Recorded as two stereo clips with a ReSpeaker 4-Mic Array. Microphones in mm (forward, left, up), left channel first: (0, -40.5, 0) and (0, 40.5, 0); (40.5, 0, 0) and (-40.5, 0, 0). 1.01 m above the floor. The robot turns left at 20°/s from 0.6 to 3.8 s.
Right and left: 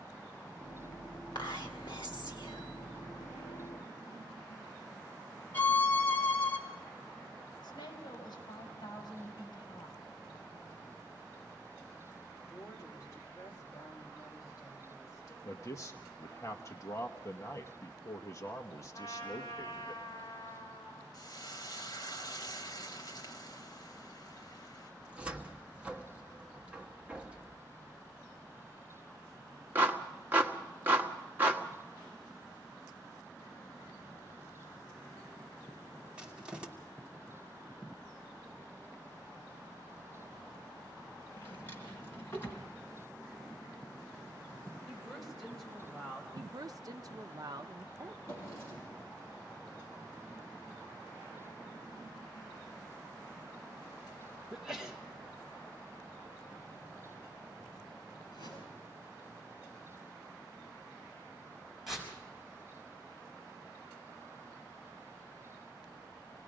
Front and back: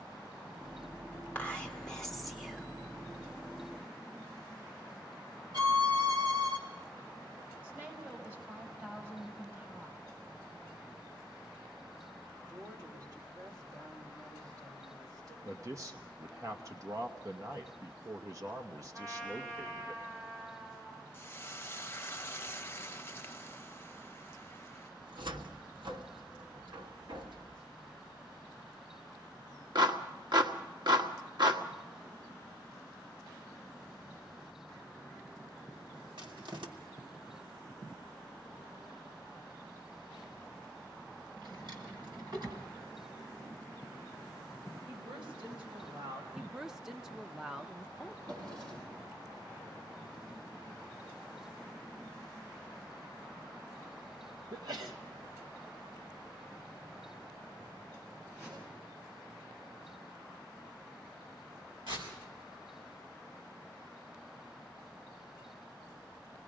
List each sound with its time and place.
1.4 s whispering: 70° right, 3 m; by 2.7 s 95° right, 3 m
5.5 s a violin: 155° right, 3 m
7.6 s a woman speaking: 115° right, 4.5 m
12.4 s a woman speaking: 140° right, 4 m
15.4 s a man speaking: 135° right, 1.2 m
18.9 s a trumpet: 120° right, 4.5 m
21.1 s frying: 60° right, 1.0 m
25.0 s a cupboard door: 165° left, 1.3 m
29.8 s a clap: 155° left, 1.6 m
36.2 s crushing: 165° left, 2.5 m
41.4 s a drawer: 150° right, 5 m
44.9 s a woman speaking: 175° right, 5 m
46.3 s a woman speaking: 100° left, 0.7 m
48.3 s a drawer: 145° right, 9 m
54.5 s a sneeze: 170° left, 1.3 m
58.3 s a whoosh: 120° right, 9 m
61.9 s tearing paper: straight behind, 6.5 m